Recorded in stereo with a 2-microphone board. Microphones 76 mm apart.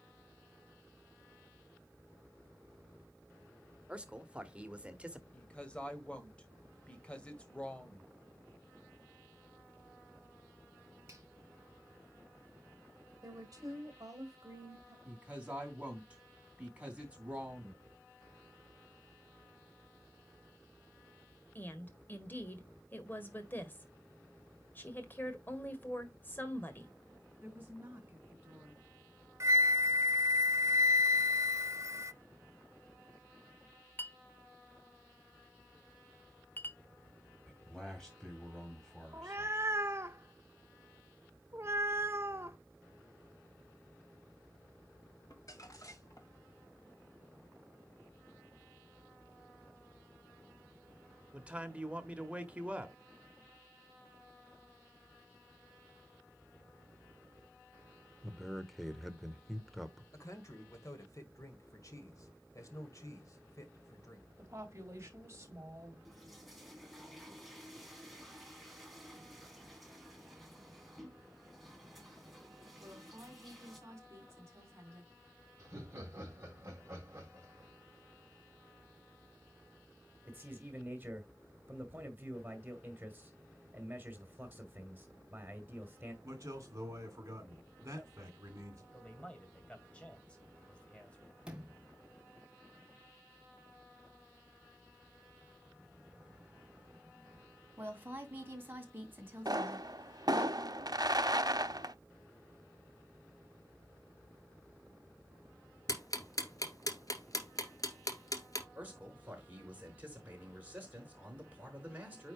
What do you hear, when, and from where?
3.9 s a man speaking: 15° right (ahead or behind), 1.2 m
5.3 s a woman speaking: 15° left (ahead or behind), 1.9 m
11.1 s a finger snap: 40° right (ahead or behind), 4 m
13.2 s a woman speaking: 50° right (ahead or behind), 2.5 m
15.1 s a woman speaking: 20° right (ahead or behind), 3.5 m
21.6 s a woman speaking: 25° left (ahead or behind), 1.8 m
27.4 s a woman speaking: 30° right (ahead or behind), 3 m
29.4 s a flute: 40° right (ahead or behind), 0.5 m
34.0 s a clink: 30° left (ahead or behind), 0.6 m
37.5 s a man speaking: 5° left (ahead or behind), 2.5 m
39.1 s a cat meowing: 35° right (ahead or behind), 0.6 m
45.3 s crumpling: 50° left (ahead or behind), 1.7 m
51.3 s a man speaking: 15° right (ahead or behind), 1.0 m
58.2 s a man speaking: centre (ahead or behind), 1.0 m
60.1 s a man speaking: 50° left (ahead or behind), 1.7 m
64.4 s a woman speaking: 35° right (ahead or behind), 2.5 m
66.0 s a toilet flushing: centre (ahead or behind), 2 m
72.8 s a woman speaking: 40° right (ahead or behind), 3 m
75.6 s laughter: 35° right (ahead or behind), 4 m
80.2 s a man speaking: 20° right (ahead or behind), 1.6 m
86.2 s a man speaking: 45° right (ahead or behind), 3 m
88.9 s a man speaking: 15° left (ahead or behind), 2.5 m
91.4 s a sliding door: 15° right (ahead or behind), 1.9 m
97.8 s a woman speaking: 30° right (ahead or behind), 2.5 m
99.5 s a pop: 65° right (ahead or behind), 0.8 m
105.9 s ticking: 50° left (ahead or behind), 1.6 m
108.8 s a man speaking: 25° right (ahead or behind), 4.5 m